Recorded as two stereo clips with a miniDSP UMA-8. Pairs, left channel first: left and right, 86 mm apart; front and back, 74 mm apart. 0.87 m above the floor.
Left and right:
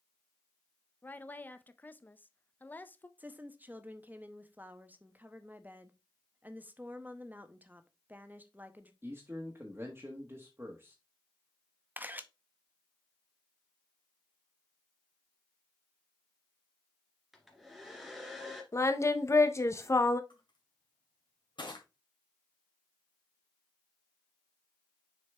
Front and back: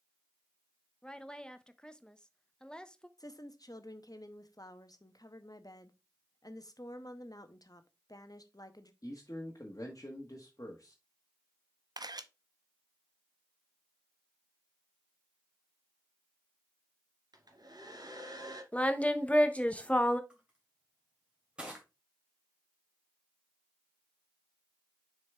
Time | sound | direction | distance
1.0 | a woman speaking | 60° left | 0.5 m
3.2 | a woman speaking | 25° right | 0.8 m
9.0 | a man speaking | 30° right | 1.2 m
12.0 | a camera shutter | 155° right | 0.6 m
17.3 | a hair dryer | straight behind | 1.9 m
18.7 | singing | 60° left | 0.7 m
20.3 | crushing | 105° left | 2.5 m